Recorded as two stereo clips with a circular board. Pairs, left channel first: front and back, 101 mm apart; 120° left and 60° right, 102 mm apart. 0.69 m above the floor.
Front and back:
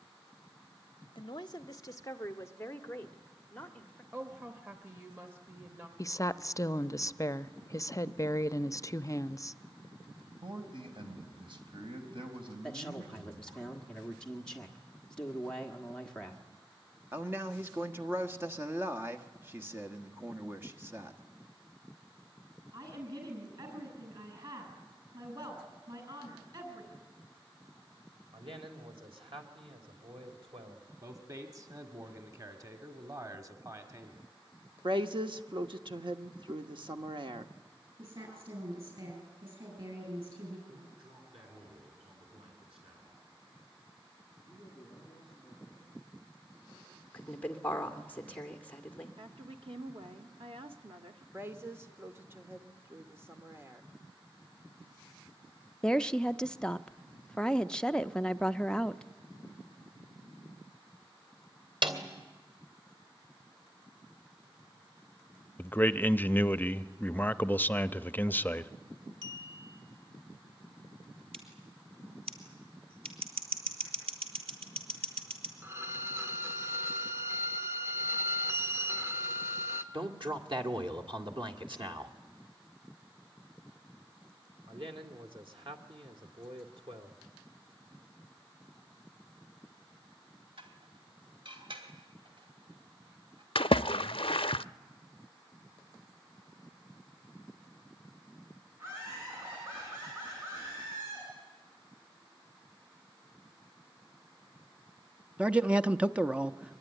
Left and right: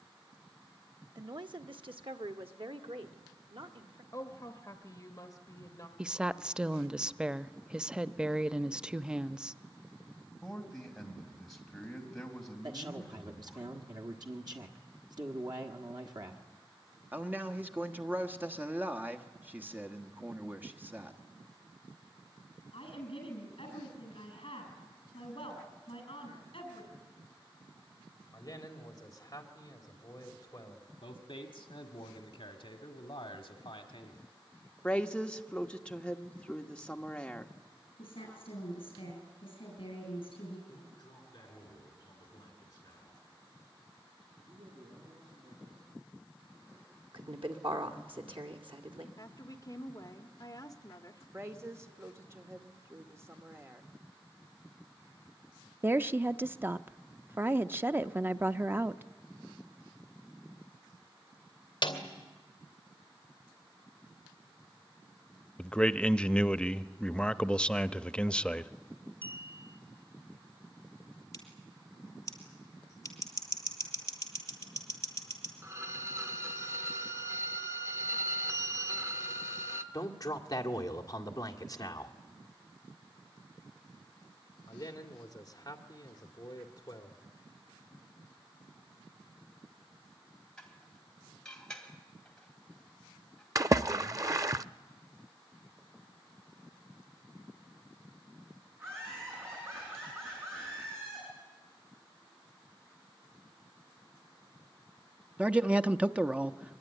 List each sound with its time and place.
1.1 s a woman speaking: 25° right, 1.0 m; by 4.0 s 75° right, 2 m
4.1 s a woman speaking: 130° left, 1.2 m
6.0 s a woman speaking: 15° left, 0.6 m
10.4 s a man speaking: 155° right, 4 m
12.6 s a man speaking: 80° right, 1.5 m
17.1 s a man speaking: 125° right, 1.4 m
22.7 s a woman speaking: 145° left, 7 m
28.3 s a man speaking: 175° left, 3.5 m
31.0 s a man speaking: 130° left, 1.7 m
34.8 s a woman speaking: 160° right, 1.2 m
38.0 s a woman speaking: 145° left, 10 m
40.7 s a man speaking: 170° left, 9 m
44.4 s a man speaking: 95° right, 8 m
47.1 s a woman speaking: 70° right, 2.5 m
49.2 s a woman speaking: 170° left, 1.7 m
51.3 s a woman speaking: 120° right, 1.8 m
55.8 s a woman speaking: 70° right, 0.5 m
61.8 s a snare drum: 150° left, 2.5 m
65.6 s a man speaking: 50° left, 0.6 m
69.2 s a clink: 140° left, 1.5 m
71.3 s scissors: 175° left, 3.5 m
75.6 s a violin: 120° right, 1.1 m
79.9 s a man speaking: 165° left, 1.9 m
84.7 s a man speaking: 165° left, 2.5 m
90.6 s dishes clattering: 160° right, 2.5 m
93.5 s a splash: 10° right, 0.5 m
98.8 s laughter: 120° right, 7 m
105.4 s a man speaking: 120° right, 0.6 m